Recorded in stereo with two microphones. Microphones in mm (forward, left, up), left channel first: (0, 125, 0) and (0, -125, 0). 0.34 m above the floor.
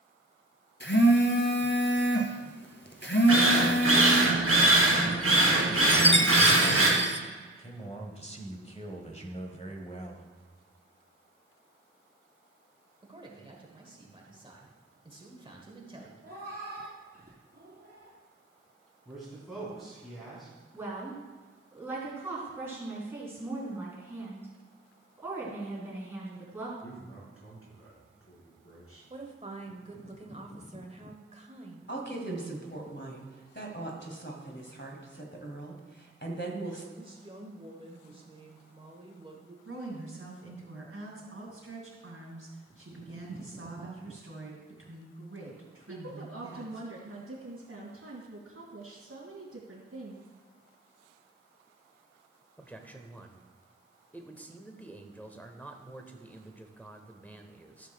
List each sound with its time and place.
0.8 s a phone buzzing: 45° left (ahead or behind), 1.2 m
3.3 s a drill: 60° right (ahead or behind), 3 m
5.9 s a chime: 50° left (ahead or behind), 0.7 m
7.6 s a man speaking: 25° left (ahead or behind), 1.3 m
13.0 s a man speaking: 20° right (ahead or behind), 1.6 m
16.2 s a cat meowing: 35° right (ahead or behind), 3 m
19.1 s a man speaking: centre (ahead or behind), 3 m
20.7 s a woman speaking: 10° right (ahead or behind), 4 m
26.8 s a man speaking: 60° left (ahead or behind), 4.5 m
29.1 s a woman speaking: 25° right (ahead or behind), 1.0 m
31.9 s a woman speaking: 45° left (ahead or behind), 2.0 m
37.0 s a woman speaking: 20° right (ahead or behind), 1.2 m
39.6 s a woman speaking: 55° right (ahead or behind), 3 m
45.9 s a woman speaking: 65° right (ahead or behind), 2.5 m
52.6 s a man speaking: 5° left (ahead or behind), 0.9 m